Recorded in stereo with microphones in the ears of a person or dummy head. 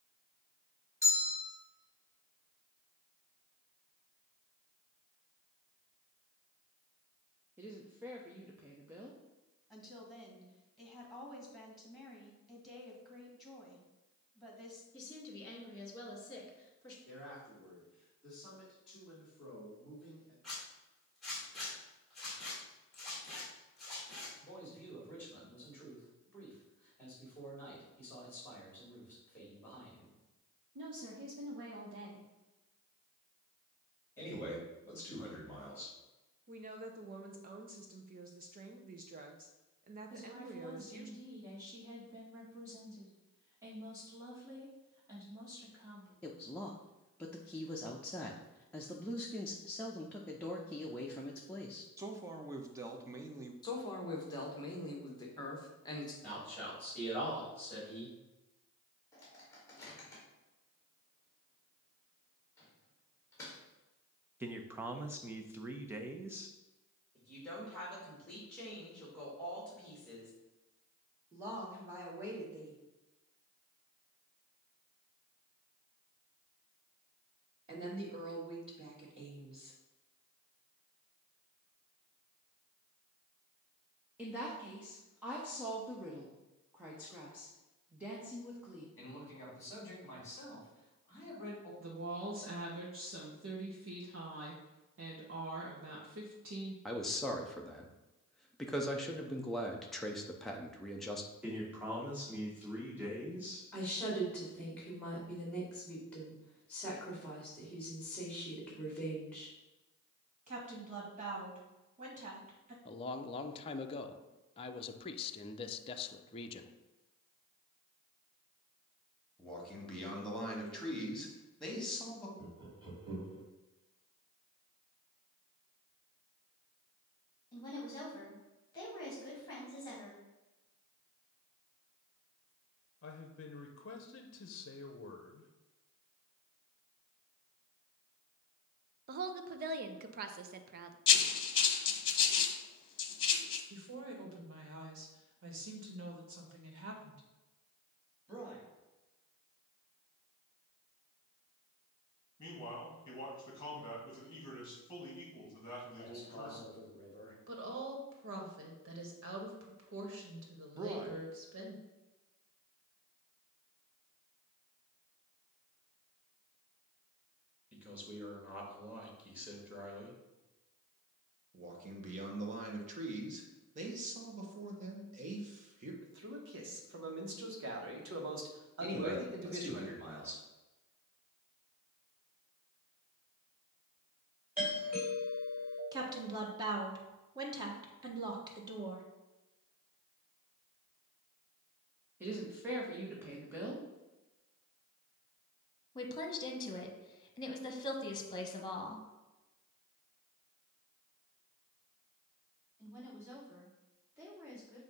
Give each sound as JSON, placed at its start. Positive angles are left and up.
{"t": 1.0, "sound": "a bell", "side_deg": -20, "distance_m": 3.0}
{"t": 7.6, "sound": "a woman speaking", "side_deg": -10, "distance_m": 0.6}
{"t": 9.7, "sound": "a woman speaking", "side_deg": 5, "distance_m": 2.0}
{"t": 14.9, "sound": "a woman speaking", "side_deg": 15, "distance_m": 1.9}
{"t": 17.1, "sound": "a man speaking", "side_deg": -5, "distance_m": 2.5}
{"t": 20.4, "sound": "a zipper", "side_deg": -5, "distance_m": 2.5}
{"t": 24.4, "sound": "a man speaking", "side_deg": 5, "distance_m": 2.5}
{"t": 30.8, "sound": "a woman speaking", "side_deg": -60, "distance_m": 1.2}
{"t": 34.2, "sound": "a man speaking", "side_deg": 10, "distance_m": 3.0}
{"t": 36.5, "sound": "a woman speaking", "side_deg": -45, "distance_m": 0.7}
{"t": 40.1, "sound": "a woman speaking", "side_deg": -20, "distance_m": 2.0}
{"t": 46.2, "sound": "a woman speaking", "side_deg": 10, "distance_m": 0.7}
{"t": 52.0, "sound": "a man speaking", "side_deg": -10, "distance_m": 0.8}
{"t": 53.6, "sound": "a man speaking", "side_deg": 20, "distance_m": 1.1}
{"t": 56.2, "sound": "a man speaking", "side_deg": 5, "distance_m": 3.0}
{"t": 59.1, "sound": "a microwave", "side_deg": 10, "distance_m": 1.6}
{"t": 64.4, "sound": "a man speaking", "side_deg": -15, "distance_m": 0.6}
{"t": 67.2, "sound": "a woman speaking", "side_deg": 0, "distance_m": 2.5}
{"t": 71.3, "sound": "a woman speaking", "side_deg": -5, "distance_m": 1.6}
{"t": 77.7, "sound": "a woman speaking", "side_deg": -30, "distance_m": 1.8}
{"t": 84.2, "sound": "a woman speaking", "side_deg": -10, "distance_m": 0.8}
{"t": 89.0, "sound": "a man speaking", "side_deg": 10, "distance_m": 3.5}
{"t": 91.8, "sound": "a woman speaking", "side_deg": -60, "distance_m": 1.0}
{"t": 96.8, "sound": "a man speaking", "side_deg": 0, "distance_m": 0.6}
{"t": 101.4, "sound": "a man speaking", "side_deg": -10, "distance_m": 2.5}
{"t": 103.7, "sound": "a woman speaking", "side_deg": 5, "distance_m": 2.5}
{"t": 110.5, "sound": "a woman speaking", "side_deg": -40, "distance_m": 2.0}
{"t": 112.8, "sound": "a man speaking", "side_deg": 35, "distance_m": 0.5}
{"t": 119.4, "sound": "a man speaking", "side_deg": 10, "distance_m": 1.8}
{"t": 122.4, "sound": "laughter", "side_deg": -20, "distance_m": 2.0}
{"t": 127.5, "sound": "a woman speaking", "side_deg": 15, "distance_m": 2.0}
{"t": 133.0, "sound": "a man speaking", "side_deg": 60, "distance_m": 0.7}
{"t": 139.1, "sound": "a woman speaking", "side_deg": -50, "distance_m": 0.7}
{"t": 141.1, "sound": "writing", "side_deg": 35, "distance_m": 1.0}
{"t": 143.7, "sound": "a woman speaking", "side_deg": -75, "distance_m": 1.4}
{"t": 148.3, "sound": "a man speaking", "side_deg": -15, "distance_m": 2.0}
{"t": 152.4, "sound": "a man speaking", "side_deg": 20, "distance_m": 2.0}
{"t": 155.9, "sound": "a man speaking", "side_deg": 15, "distance_m": 2.0}
{"t": 157.5, "sound": "a woman speaking", "side_deg": -65, "distance_m": 1.7}
{"t": 160.8, "sound": "a man speaking", "side_deg": -20, "distance_m": 0.9}
{"t": 167.7, "sound": "a man speaking", "side_deg": 0, "distance_m": 1.6}
{"t": 171.5, "sound": "a man speaking", "side_deg": -35, "distance_m": 1.2}
{"t": 176.0, "sound": "a man speaking", "side_deg": -70, "distance_m": 1.2}
{"t": 178.8, "sound": "a man speaking", "side_deg": -5, "distance_m": 1.6}
{"t": 184.6, "sound": "a doorbell", "side_deg": -15, "distance_m": 3.5}
{"t": 185.9, "sound": "a woman speaking", "side_deg": -15, "distance_m": 1.3}
{"t": 192.2, "sound": "a woman speaking", "side_deg": -15, "distance_m": 1.5}
{"t": 195.9, "sound": "a woman speaking", "side_deg": 30, "distance_m": 1.1}
{"t": 202.8, "sound": "a woman speaking", "side_deg": -15, "distance_m": 2.5}